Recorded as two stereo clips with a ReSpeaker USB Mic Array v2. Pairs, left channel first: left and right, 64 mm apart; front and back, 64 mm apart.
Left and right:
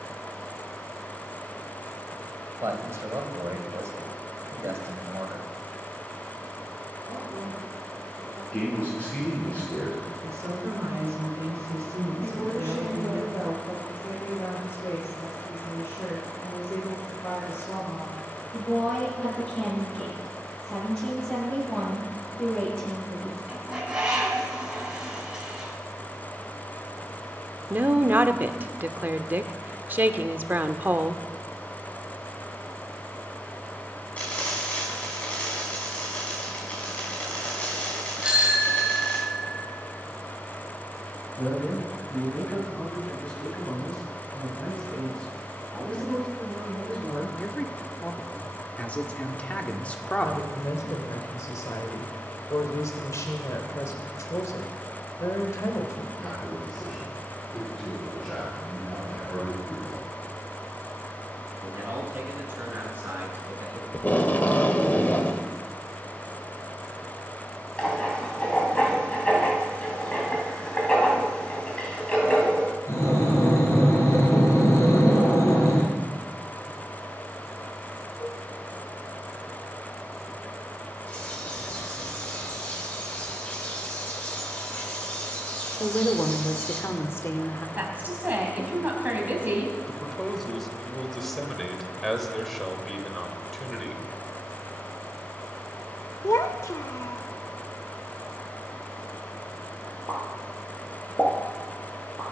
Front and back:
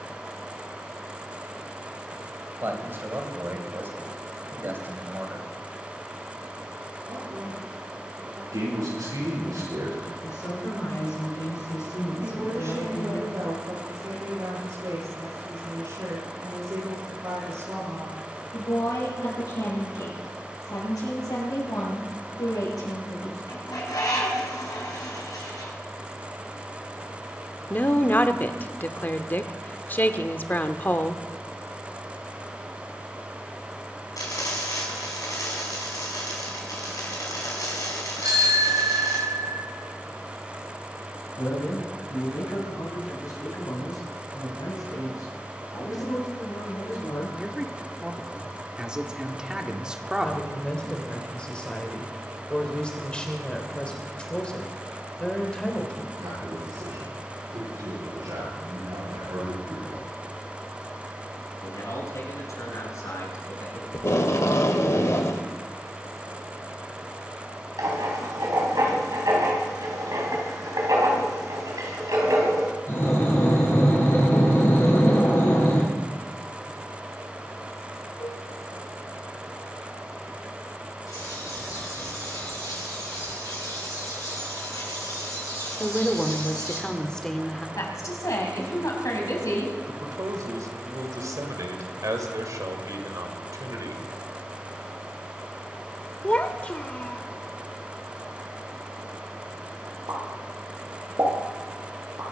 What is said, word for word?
But instead of avoiding testing, he tested in order. He was exceedingly scared. He so surmised and thinks he sees He pulled a sheet of yellow felt that was tightly around his waist next to his new shirt and was able to carve a skull on it. The Boy of the Candy Cane, seventeen seventy-one through eighteen thirty-four. No, not a bit, declared Dick, shaking his brown poll. Well, then, you make up coffee and just look at us, and the time fails. How are we supposed to know what is what? Every talk club has its antagonist crowd. Have a commencement American society, or at least the machine that at present controls it. They're entitled to a popular decision. fifty-two, Jack, you have never heard of people. They had all taken a turn outside to look at it. The little woman was to come and stay in the house. That's to say, if you're not very busy. The proposals will disseminate as there shall be an opportunity. Your turn.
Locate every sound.
2.6 s a man speaking: 130° right, 3 m
7.1 s a woman speaking: 140° left, 8.5 m
8.5 s a man speaking: 155° left, 9.5 m
10.0 s a woman speaking: 45° right, 6 m
12.2 s a woman speaking: 140° left, 10 m
18.5 s a woman speaking: 10° left, 7.5 m
23.5 s a bird: 15° right, 4 m
27.7 s a woman speaking: 50° right, 1.0 m
34.2 s frying: 20° left, 5 m
38.2 s a bicycle bell: 165° right, 6.5 m
41.4 s a man speaking: 15° left, 3.5 m
47.4 s a man speaking: 120° left, 1.4 m
50.2 s a woman speaking: 70° left, 1.9 m
56.1 s a man speaking: 165° left, 9.5 m
61.6 s a man speaking: 35° right, 6.5 m
63.9 s tape being pulled: 30° left, 1.4 m
67.8 s writing: 160° left, 4 m
72.9 s breathing: 50° left, 4.5 m
78.2 s a cowbell: 25° left, 6.5 m
81.1 s a bird: 25° left, 8.5 m
85.8 s a woman speaking: 70° left, 1.5 m
87.8 s a woman speaking: 30° right, 4 m
89.9 s a man speaking: 175° left, 2.5 m
96.2 s a child speaking: 65° left, 1.0 m
100.1 s a pop: 150° left, 5 m